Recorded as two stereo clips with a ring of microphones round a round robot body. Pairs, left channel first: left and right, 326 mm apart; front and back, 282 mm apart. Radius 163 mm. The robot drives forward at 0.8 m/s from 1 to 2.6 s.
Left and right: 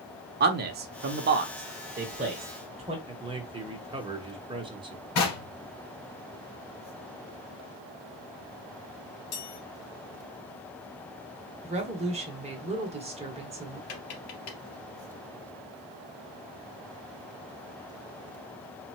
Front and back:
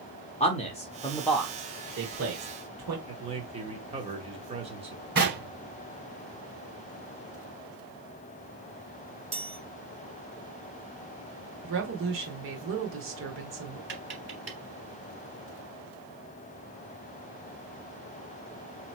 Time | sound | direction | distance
0.4 | a man speaking | 55° right | 0.8 m
3.1 | a man speaking | 145° right | 0.8 m
5.2 | knocking | 125° left | 2.5 m
9.3 | a chime | 110° left | 3 m
11.6 | a woman speaking | 155° right | 1.3 m
13.9 | tapping | 130° left | 3.5 m